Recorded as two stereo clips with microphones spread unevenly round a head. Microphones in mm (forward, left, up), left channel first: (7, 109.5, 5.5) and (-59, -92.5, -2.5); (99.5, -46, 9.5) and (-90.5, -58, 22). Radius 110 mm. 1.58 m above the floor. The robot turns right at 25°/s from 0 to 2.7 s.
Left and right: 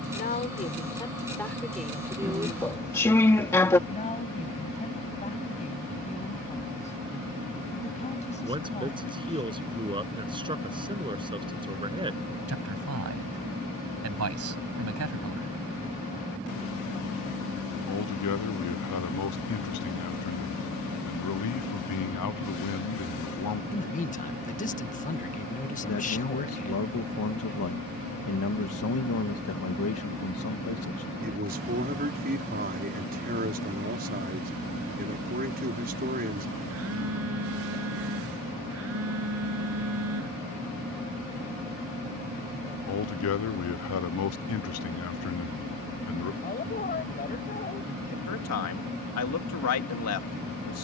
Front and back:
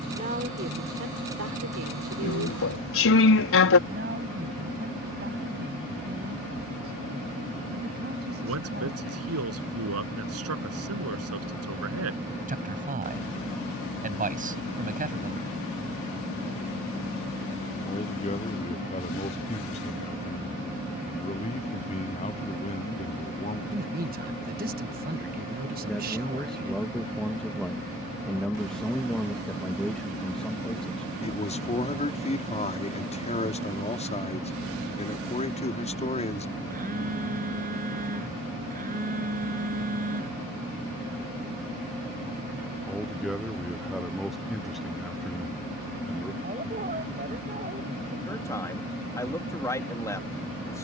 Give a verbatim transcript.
Chewing apple. Once Bets's heels flew up and struck a similar substance overhead. Chapter five. Advice from a Caterpillar. Altogether, we have had a most interesting afternoon. Relief of being out of the wind and warm. In the meantime, the distant thunder gave notice of numerous larval forms of life, in numbers so enormous that migration from some places. It was four hundred feet high and terraced on all sides, and according to historians, altogether we have had a most interesting afternoon. And the... For a time, I looked to right and left,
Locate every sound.
0.1 s a woman speaking: 120° left; by 3.1 s 175° right
2.2 s chewing: 20° right; by 3.8 s 10° right
3.9 s a woman speaking: 130° left
8.4 s a man speaking: straight behind
12.5 s a man speaking: 130° right
17.9 s a man speaking: 65° left
23.7 s a man speaking: 130° left
25.8 s a man speaking: 95° left
31.2 s a man speaking: 55° right
36.7 s a phone buzzing: 130° right
42.9 s a man speaking: 95° left
46.4 s a woman speaking: 125° left
48.3 s a man speaking: 85° left